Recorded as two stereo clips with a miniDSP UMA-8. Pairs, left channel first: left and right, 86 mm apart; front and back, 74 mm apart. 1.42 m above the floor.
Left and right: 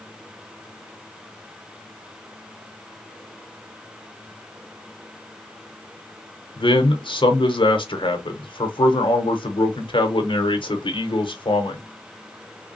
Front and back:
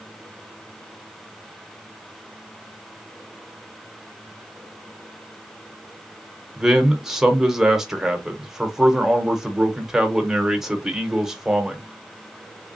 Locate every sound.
6.6 s a man speaking: 100° left, 1.0 m